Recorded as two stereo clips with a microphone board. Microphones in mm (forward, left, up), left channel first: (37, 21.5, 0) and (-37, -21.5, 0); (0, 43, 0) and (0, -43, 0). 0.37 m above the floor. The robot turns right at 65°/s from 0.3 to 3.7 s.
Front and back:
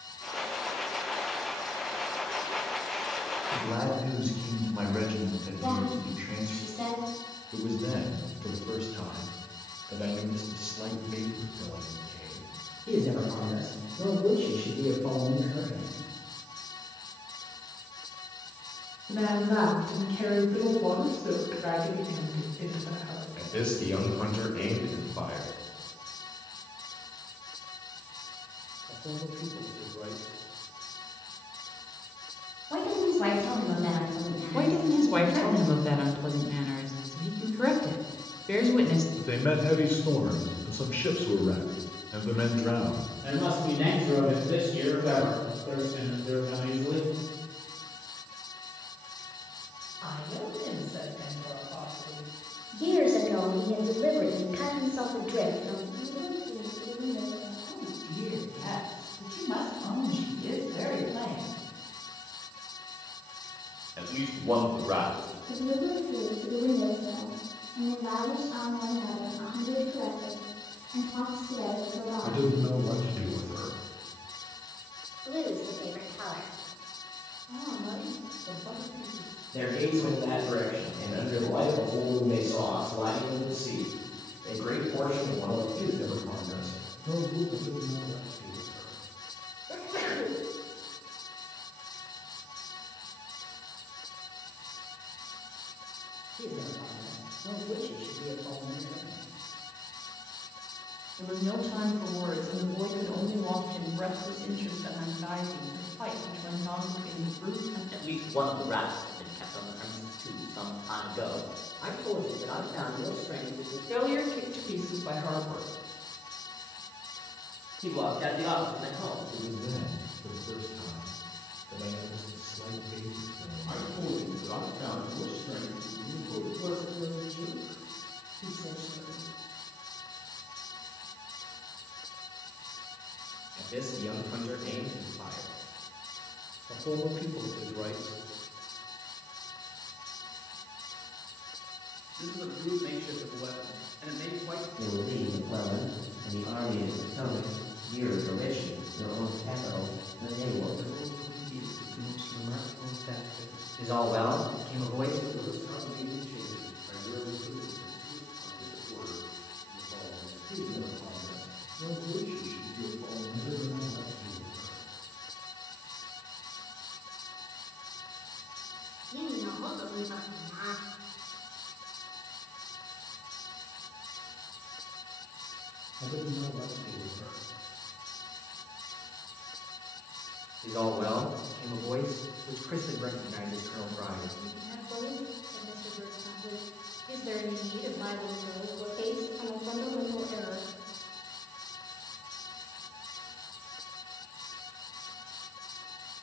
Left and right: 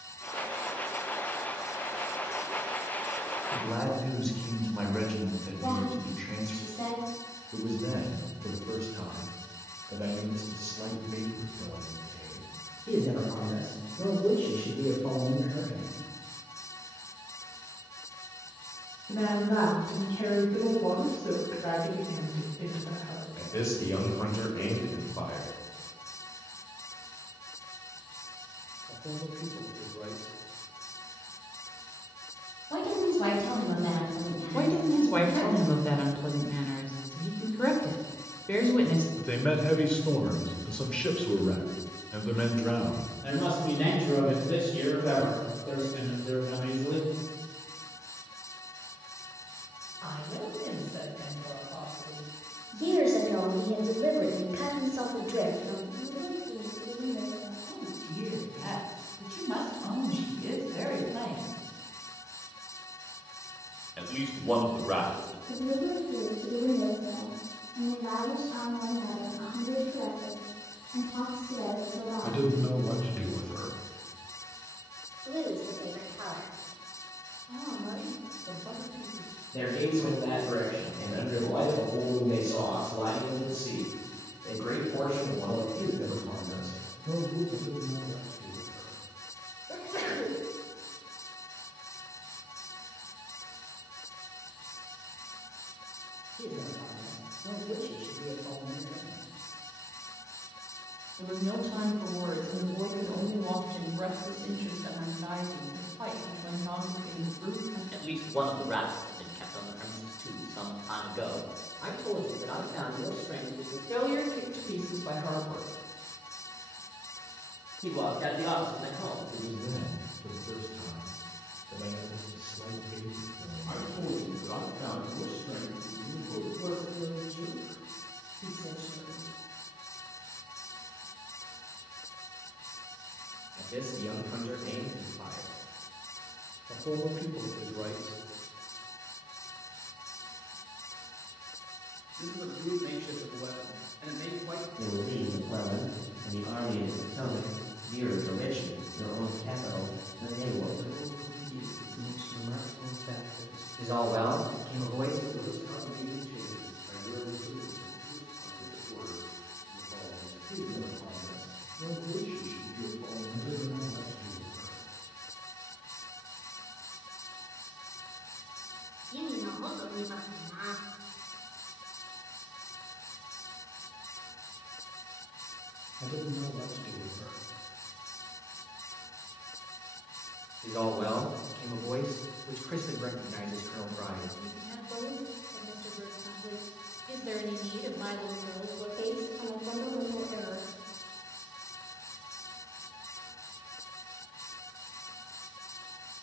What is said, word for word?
Glad news came to my regiment that we were to be transferred. It was then, for the first time, that I noticed a slight vapor filling the cave. He has never harmed us, nor would she should we have fallen into her hands. The man laughed and carried little water-soaked raggedy hands into the house. At this, the young hunter aimed and fired. A former pupil is right. Why doesn't his wife tell him of that unpleasant manners? Why doesn't his wife tell him of that unpleasant manners so he can correct it? Bears witness that they met heavy storms, and some ships were wrecked, and the men drowned. There must be danger of it this year if ever. Thurston observed uneasily. I know him, said Pandora thoughtfully. Years ago, he had deliberately cut himself adrift from the window to the window of the home. Dear, yes, but you must own she is very plain. At least one of the rats. The river flew to the windowsill, and they lavished on one another a hundred caresses, and talked together so long. I didn't know what to do with her. Blue is his favorite color. Oh, nice. The butter pieces. Their gaze went in that direction, and under the light of a full moon they saw, gliding into the sea, a great portion of one of the few never harmed us. No, Blue didn't know what to do with her. He is never harmed us. No witches should we have fallen into her hands. There was no time for words, and the boy could only watch in breathless interest and anxiety the fight which went on between the brute and at least one of the rats had been kept on the premises too some time ago. I told you that I found no strength with the failure kicked to pieces by hard work. He walked out of the office and went home. It was then, for the first time, that I noticed a slight vapor filling. I told you that I found no strength with the foot. Was it really true? He said surely. At this, the young hunter aimed and fired. A former pupil is right. This is a rude makeshift of a weapon, and it may quite... They will leave McClellan and the army of the Potomac nearer to Richmond, their own capital, than they will. The most remarkable fact is all well? Came a voice. It was probably initiated by your recruiters under the order in the following. He is never harmed us. No witches should be a fallen. I never know what to do with her. You need no hope of me from now. I didn't know what to do with her. Is all well? Came a voice which Chris had recognized as Colonel Fry. You can have both, said Mister Burke humbly. Is there any need of my little girls were based on a fundamental error?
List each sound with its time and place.
3.5 s a man speaking: 150° left, 1.0 m; by 6.6 s 165° left, 1.0 m
5.6 s a woman speaking: 115° left, 1.9 m
7.5 s a man speaking: 75° right, 1.1 m
12.9 s a man speaking: 95° left, 1.4 m
19.1 s a woman speaking: 115° left, 1.6 m
23.4 s a man speaking: 100° left, 1.3 m
28.9 s a man speaking: 170° left, 1.0 m
32.7 s a woman speaking: 90° left, 2 m
34.5 s a woman speaking: 105° left, 0.8 m
39.2 s a man speaking: 25° left, 0.8 m
43.2 s a man speaking: 150° left, 1.9 m
50.0 s a woman speaking: 65° left, 1.7 m
52.7 s a woman speaking: 85° right, 1.5 m
55.9 s a woman speaking: straight behind, 1.9 m
57.7 s a woman speaking: 5° left, 2 m
64.0 s a man speaking: 175° left, 1.2 m
65.5 s a woman speaking: 70° left, 2.5 m
72.2 s a man speaking: 165° left, 1.4 m
75.2 s a woman speaking: 75° right, 1.5 m
77.5 s a woman speaking: 145° right, 1.3 m
79.5 s a man speaking: 70° left, 1.9 m
85.8 s a man speaking: 55° right, 1.5 m
87.5 s a man speaking: 70° left, 1.7 m
89.7 s a sneeze: 70° left, 1.1 m
96.4 s a man speaking: 30° right, 1.1 m
101.2 s a woman speaking: 70° right, 1.2 m
107.9 s a man speaking: 15° left, 1.0 m
111.8 s a man speaking: 30° left, 1.0 m
113.9 s a woman speaking: 125° left, 1.4 m
117.8 s a man speaking: 140° left, 2.5 m
119.3 s a man speaking: 125° right, 1.1 m
123.7 s a man speaking: 35° left, 3 m
126.6 s a woman speaking: 140° left, 1.4 m
133.6 s a man speaking: 80° right, 1.0 m
136.7 s a man speaking: 50° right, 0.8 m
142.2 s a man speaking: 105° right, 1.3 m
144.8 s a man speaking: 165° left, 2 m
150.8 s a man speaking: 90° right, 1.3 m
153.8 s a man speaking: 80° right, 1.2 m
155.3 s a man speaking: 55° left, 2.5 m
160.5 s a man speaking: 155° left, 2.5 m
163.3 s a man speaking: 175° left, 2.5 m
169.1 s a woman speaking: 150° right, 1.2 m
176.0 s a man speaking: 10° left, 1.3 m
180.6 s a man speaking: 160° left, 1.0 m
184.4 s a woman speaking: 155° right, 1.0 m
189.0 s a woman speaking: 65° right, 1.3 m